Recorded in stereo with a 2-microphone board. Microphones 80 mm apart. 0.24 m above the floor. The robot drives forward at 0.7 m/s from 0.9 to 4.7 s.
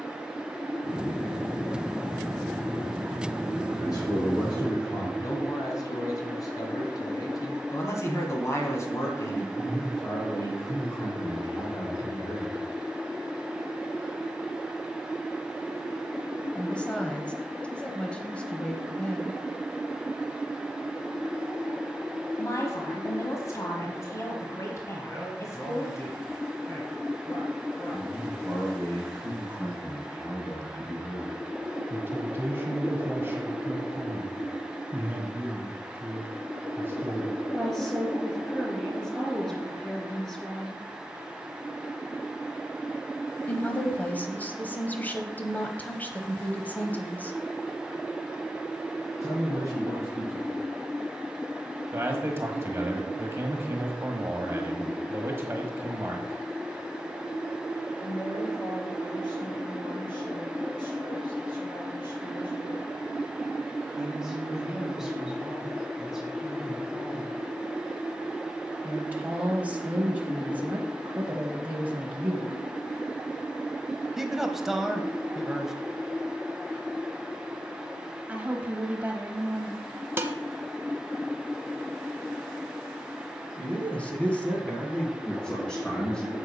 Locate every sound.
3.8 s a man speaking: 55° left (ahead or behind), 4.5 m; by 5.1 s 60° left (ahead or behind), 4 m
5.2 s a man speaking: 45° left (ahead or behind), 2.0 m
7.7 s a man speaking: 35° left (ahead or behind), 1.8 m
9.6 s a man speaking: 55° left (ahead or behind), 3.5 m
16.6 s a woman speaking: 15° left (ahead or behind), 0.9 m
22.4 s a woman speaking: 40° left (ahead or behind), 1.3 m
25.1 s a man speaking: 45° left (ahead or behind), 2 m
27.9 s a man speaking: 40° left (ahead or behind), 4.5 m
31.9 s a man speaking: 25° right (ahead or behind), 2 m
37.5 s a woman speaking: 5° left (ahead or behind), 3 m
43.5 s a woman speaking: 20° left (ahead or behind), 1.0 m
49.2 s a man speaking: 40° left (ahead or behind), 2.5 m
51.9 s a man speaking: 30° right (ahead or behind), 1.2 m
58.0 s a woman speaking: 70° left (ahead or behind), 4.5 m
64.0 s a woman speaking: 5° right (ahead or behind), 1.7 m
68.8 s a woman speaking: 20° right (ahead or behind), 1.0 m
74.2 s a man speaking: 5° right (ahead or behind), 1.0 m
78.3 s a woman speaking: 20° right (ahead or behind), 1.1 m
80.2 s dishes clattering: 25° right (ahead or behind), 0.6 m
83.6 s a man speaking: 15° left (ahead or behind), 1.8 m
85.2 s a man speaking: 10° left (ahead or behind), 2 m